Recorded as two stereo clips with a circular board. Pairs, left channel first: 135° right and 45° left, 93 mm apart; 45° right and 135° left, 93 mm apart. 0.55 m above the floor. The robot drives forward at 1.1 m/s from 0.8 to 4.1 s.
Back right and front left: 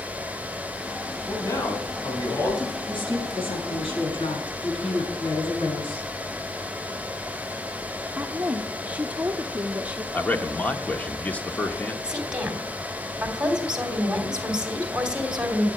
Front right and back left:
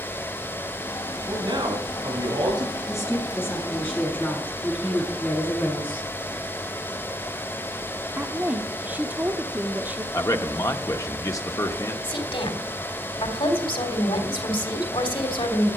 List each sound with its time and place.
1.3 s a man speaking: 170° left, 4.5 m; by 2.8 s 175° left, 6 m
2.9 s a woman speaking: 105° right, 5.5 m; by 6.1 s 120° right, 6 m
8.2 s a woman speaking: 95° left, 1.0 m
10.1 s a man speaking: 70° right, 1.4 m
12.0 s a woman speaking: 35° right, 3.5 m